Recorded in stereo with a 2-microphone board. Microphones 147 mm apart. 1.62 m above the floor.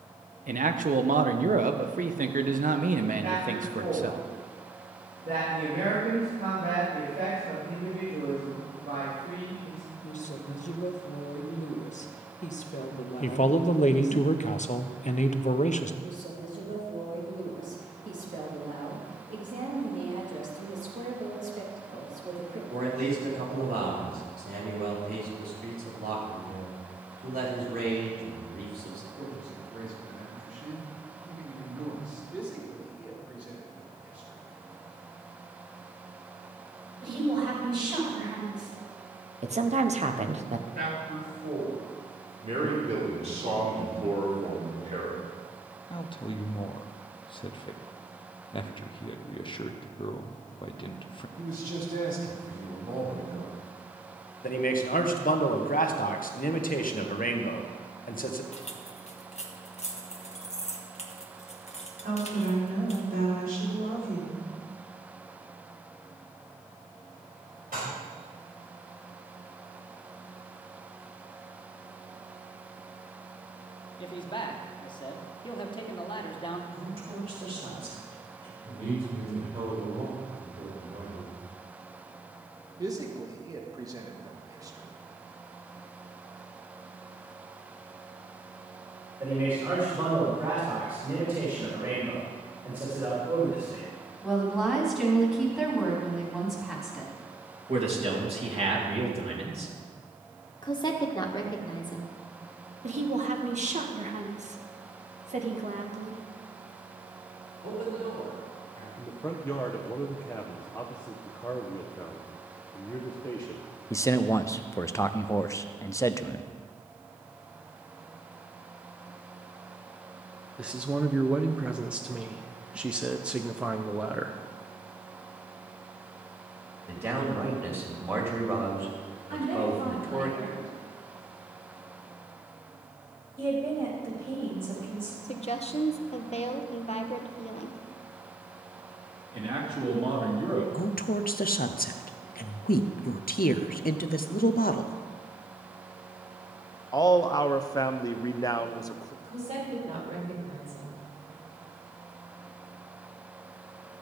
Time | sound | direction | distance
0.5 | a man speaking | 65° right (ahead or behind) | 0.8 m
3.2 | a man speaking | 80° right | 3.5 m
10.0 | a woman speaking | 55° left (ahead or behind) | 1.2 m
13.2 | a man speaking | 55° left (ahead or behind) | 0.7 m
16.0 | a woman speaking | 60° right (ahead or behind) | 3 m
22.7 | a man speaking | 85° right | 4 m
29.2 | a man speaking | 70° right (ahead or behind) | 5 m
32.3 | a man speaking | 10° right (ahead or behind) | 3.5 m
37.0 | a woman speaking | 30° right (ahead or behind) | 6 m
39.4 | a woman speaking | 50° right (ahead or behind) | 0.9 m
40.8 | a man speaking | 80° right | 6 m
42.4 | a man speaking | 50° right (ahead or behind) | 4 m
45.9 | a man speaking | 35° left (ahead or behind) | 0.7 m
51.4 | a man speaking | 65° right (ahead or behind) | 3.5 m
54.4 | a man speaking | 70° left (ahead or behind) | 1.2 m
58.5 | keys jangling | 50° left (ahead or behind) | 1.2 m
62.0 | a woman speaking | 85° right | 5 m
67.7 | dishes clattering | 85° right | 6 m
74.0 | a man speaking | 30° left (ahead or behind) | 1.4 m
76.7 | a woman speaking | 40° right (ahead or behind) | 4 m
78.7 | a man speaking | 50° right (ahead or behind) | 6 m
82.8 | a man speaking | 25° right (ahead or behind) | 1.6 m
89.2 | a man speaking | 30° right (ahead or behind) | 3.5 m
94.2 | a woman speaking | 5° right (ahead or behind) | 3.5 m
97.7 | a man speaking | 45° right (ahead or behind) | 2.5 m
100.6 | a woman speaking | 30° left (ahead or behind) | 1.5 m
102.8 | a woman speaking | 55° right (ahead or behind) | 1.4 m
107.6 | a man speaking | 60° right (ahead or behind) | 5 m
109.0 | a man speaking | 15° left (ahead or behind) | 0.9 m
113.9 | a man speaking | 20° left (ahead or behind) | 0.6 m
120.6 | a man speaking | 5° right (ahead or behind) | 0.6 m
126.9 | a man speaking | 15° right (ahead or behind) | 2.5 m
129.3 | a woman speaking | 65° right (ahead or behind) | 4.5 m
133.4 | a woman speaking | 30° right (ahead or behind) | 3.5 m
135.2 | a woman speaking | 45° left (ahead or behind) | 1.0 m
139.3 | a man speaking | 35° right (ahead or behind) | 3 m
140.7 | a woman speaking | 85° left | 0.7 m
146.9 | a man speaking | 25° left (ahead or behind) | 0.7 m
149.2 | a woman speaking | 50° right (ahead or behind) | 5 m